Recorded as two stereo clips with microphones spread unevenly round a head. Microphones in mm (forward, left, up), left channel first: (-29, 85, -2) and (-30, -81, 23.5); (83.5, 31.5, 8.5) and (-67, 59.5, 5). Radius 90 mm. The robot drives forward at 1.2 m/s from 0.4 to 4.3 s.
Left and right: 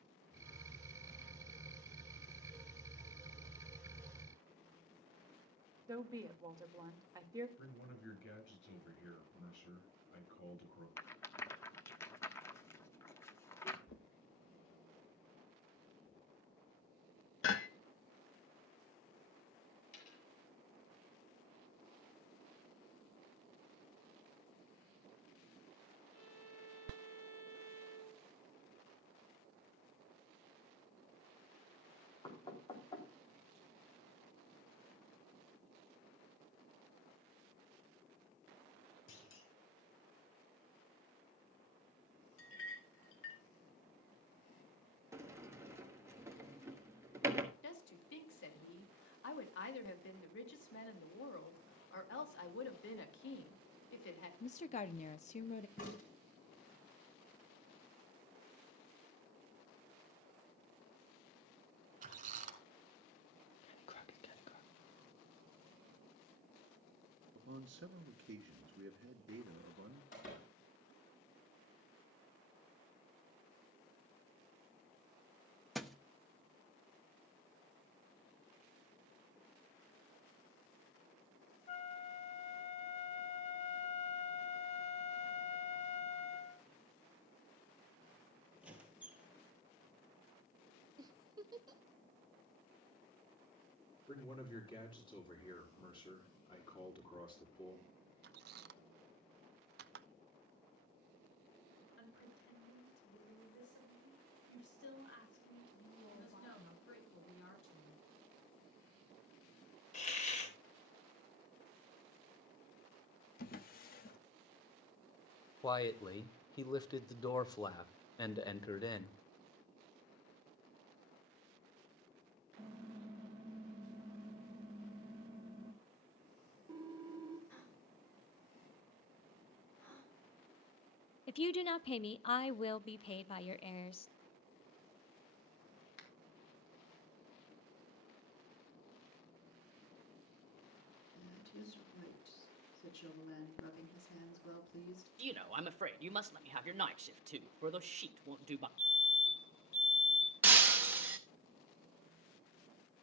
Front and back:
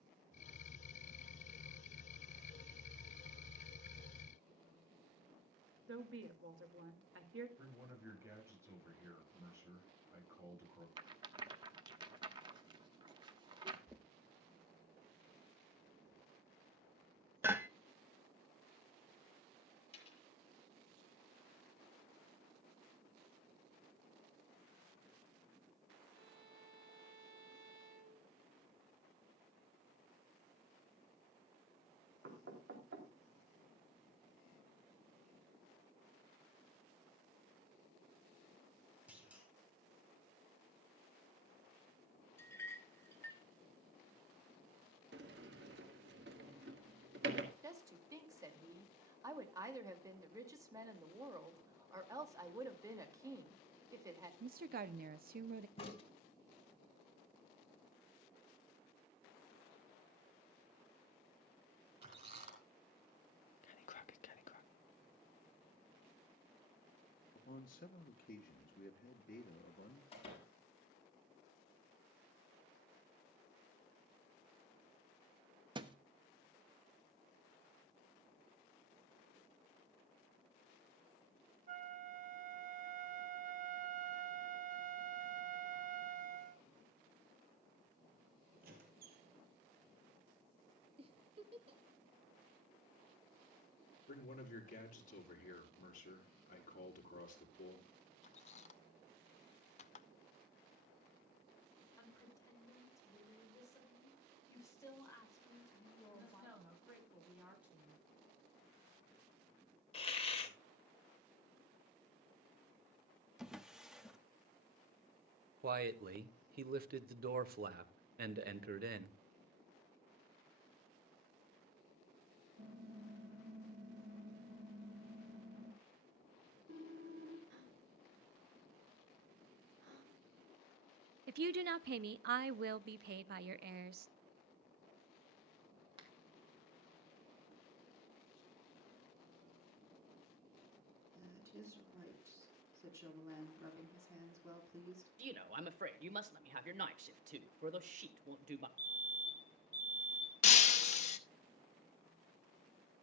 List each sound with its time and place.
5.9 s a woman speaking: 160° right, 2 m
7.6 s a man speaking: 95° left, 8.5 m
11.0 s a rattle: 165° left, 0.9 m
13.9 s knocking: 95° left, 1.1 m
19.9 s a dropped coin: 40° left, 7 m
26.1 s a violin: 145° left, 3.5 m
32.2 s knocking: 155° left, 3.5 m
39.1 s a clunk: 85° left, 4 m
42.4 s a clink: 65° left, 2 m
45.1 s a sliding door: 160° right, 1.4 m
47.6 s a woman speaking: 100° left, 2.5 m
54.4 s a woman speaking: 140° left, 0.6 m
55.8 s a crack: 40° left, 4 m
62.0 s a squeak: 130° right, 4 m
63.6 s whispering: 30° left, 0.7 m
67.3 s a man speaking: 60° right, 0.9 m
70.1 s a door slam: 40° left, 8 m
75.8 s a thud: 165° right, 0.7 m
81.7 s a flute: 140° left, 0.9 m
88.6 s a squeak: 165° right, 2.5 m
91.0 s a giggle: 140° right, 0.9 m
94.1 s a man speaking: 25° left, 4 m
98.2 s a squeak: 65° right, 0.6 m
102.0 s a woman speaking: 60° left, 5 m
106.1 s a woman speaking: 90° left, 9 m
109.9 s a hiss: 35° left, 2.0 m
113.4 s a drawer: 80° left, 1.0 m
115.6 s a man speaking: 150° left, 1.1 m
122.6 s typing on a keyboard: 155° right, 1.5 m
127.5 s a gasp: 170° left, 3 m
131.3 s a woman speaking: 150° left, 0.5 m
136.0 s a finger snap: 110° left, 2.5 m
141.1 s a woman speaking: 95° left, 4 m
145.2 s a man speaking: 140° right, 1.1 m
148.8 s a fire alarm: 105° left, 6.5 m
150.4 s breaking glass: 25° right, 0.9 m